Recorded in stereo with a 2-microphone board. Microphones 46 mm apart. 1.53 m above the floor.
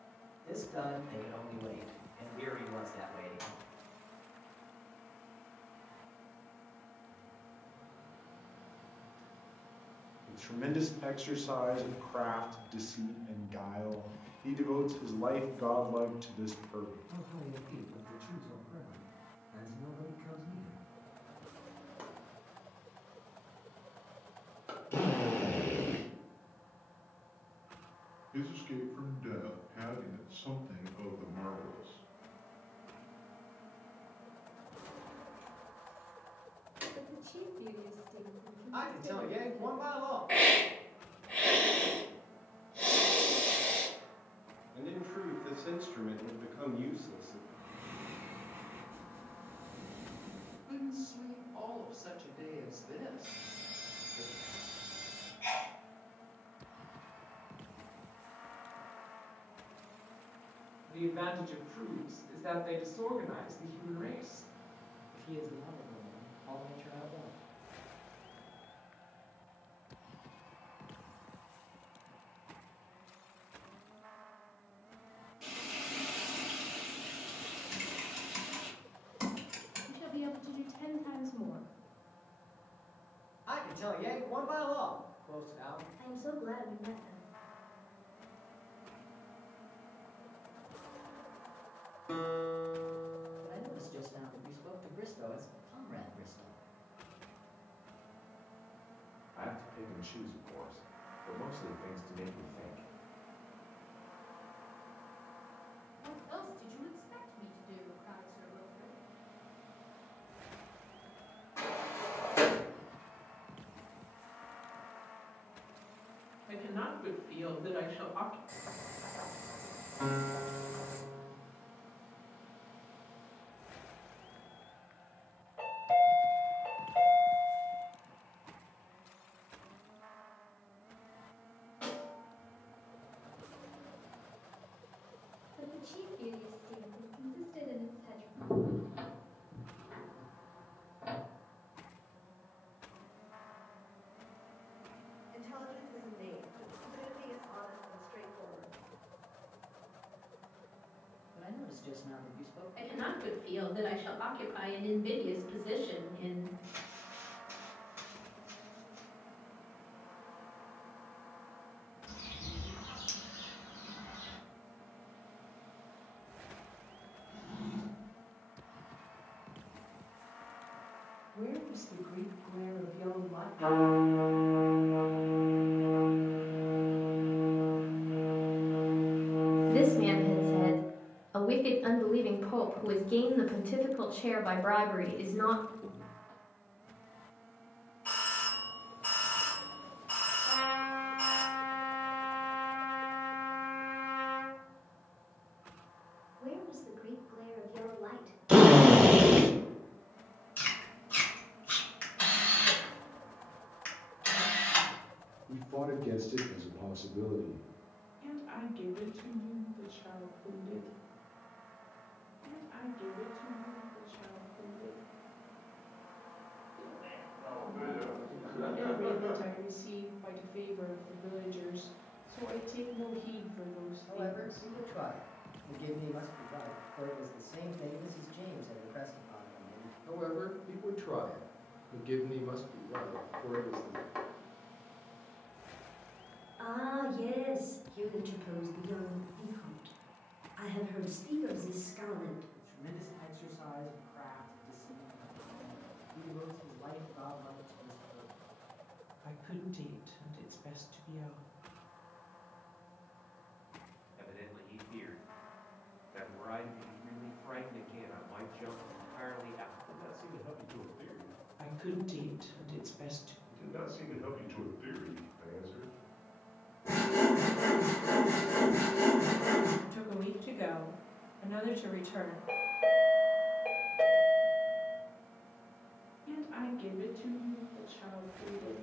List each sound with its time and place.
0.4 s a man speaking: 25° left (ahead or behind), 1.7 m
3.4 s a pop: 5° right (ahead or behind), 1.4 m
10.3 s a man speaking: 10° right (ahead or behind), 0.5 m
17.1 s a man speaking: 30° right (ahead or behind), 1.8 m
22.0 s chopping: 30° right (ahead or behind), 0.7 m
24.9 s a drill: 60° left (ahead or behind), 0.6 m
28.3 s a man speaking: 35° right (ahead or behind), 1.4 m
34.8 s keys jangling: 35° right (ahead or behind), 0.9 m
37.0 s a woman speaking: 75° right (ahead or behind), 0.5 m
38.7 s a man speaking: 60° right (ahead or behind), 0.8 m
40.3 s a hiss: 20° left (ahead or behind), 2.0 m
44.7 s a man speaking: 40° right (ahead or behind), 0.8 m
47.5 s breathing: 45° right (ahead or behind), 0.6 m
50.7 s a woman speaking: 10° right (ahead or behind), 1.4 m
53.2 s a bell: 15° right (ahead or behind), 0.7 m
55.4 s a sneeze: 50° left (ahead or behind), 0.6 m
60.9 s a woman speaking: 5° left (ahead or behind), 1.7 m
65.1 s a man speaking: 5° right (ahead or behind), 0.7 m
75.4 s frying: 5° right (ahead or behind), 1.2 m
77.7 s typing on a keyboard: 5° right (ahead or behind), 1.9 m
79.9 s a woman speaking: 75° left (ahead or behind), 0.6 m
83.5 s a man speaking: 45° left (ahead or behind), 0.9 m
86.0 s a woman speaking: 50° left (ahead or behind), 0.6 m
92.1 s a guitar: 25° left (ahead or behind), 1.1 m
93.4 s a man speaking: 70° right (ahead or behind), 0.6 m
99.3 s a man speaking: 30° left (ahead or behind), 1.3 m
106.0 s a woman speaking: 30° left (ahead or behind), 1.6 m
111.6 s a sliding door: 70° left (ahead or behind), 0.8 m
116.5 s a woman speaking: 10° left (ahead or behind), 1.0 m
118.5 s boiling: 35° left (ahead or behind), 1.9 m
120.0 s a guitar: 25° right (ahead or behind), 1.4 m
125.6 s a chime: 30° left (ahead or behind), 1.9 m
131.8 s a snare drum: 35° left (ahead or behind), 1.9 m
135.6 s a woman speaking: 5° left (ahead or behind), 0.9 m
138.3 s a crack: 20° right (ahead or behind), 1.2 m
145.3 s a woman speaking: 30° right (ahead or behind), 1.4 m
151.3 s a man speaking: 15° left (ahead or behind), 0.6 m
152.8 s a woman speaking: 30° left (ahead or behind), 1.9 m
156.6 s crumpling: 55° right (ahead or behind), 0.9 m
162.1 s a bird: 75° left (ahead or behind), 1.1 m
167.3 s a drawer: 25° left (ahead or behind), 1.5 m
171.3 s a woman speaking: 75° left (ahead or behind), 0.9 m
173.6 s a trumpet: 50° left (ahead or behind), 1.2 m
179.7 s a woman speaking: 35° left (ahead or behind), 0.6 m
185.7 s a crack: 40° left (ahead or behind), 1.0 m
188.1 s a doorbell: 35° left (ahead or behind), 0.6 m
190.4 s a trumpet: 40° right (ahead or behind), 0.9 m
196.4 s a woman speaking: 25° right (ahead or behind), 1.3 m
198.5 s a drill: 25° right (ahead or behind), 0.9 m
200.6 s chewing: 40° left (ahead or behind), 0.9 m
202.0 s a camera shutter: 35° left (ahead or behind), 1.4 m
205.5 s a man speaking: 70° right (ahead or behind), 0.6 m
208.2 s a woman speaking: centre (ahead or behind), 1.5 m
212.4 s a woman speaking: centre (ahead or behind), 0.7 m
216.8 s laughter: 40° right (ahead or behind), 0.8 m
218.6 s a woman speaking: 40° left (ahead or behind), 0.8 m
224.1 s a man speaking: 45° left (ahead or behind), 0.7 m
230.1 s a man speaking: 25° left (ahead or behind), 0.6 m
232.9 s knocking: 5° right (ahead or behind), 0.8 m
236.6 s a woman speaking: 35° right (ahead or behind), 1.1 m
242.5 s a man speaking: 65° left (ahead or behind), 1.0 m
249.2 s a woman speaking: 35° left (ahead or behind), 0.7 m
254.2 s a man speaking: 30° left (ahead or behind), 1.1 m
259.8 s a man speaking: 35° left (ahead or behind), 1.3 m
261.6 s a woman speaking: 5° right (ahead or behind), 1.0 m
263.5 s a man speaking: 20° left (ahead or behind), 1.8 m
266.9 s sawing: 75° left (ahead or behind), 1.3 m
269.8 s a woman speaking: 60° left (ahead or behind), 0.7 m
272.5 s a chime: 10° right (ahead or behind), 0.6 m
276.3 s a woman speaking: 45° left (ahead or behind), 1.1 m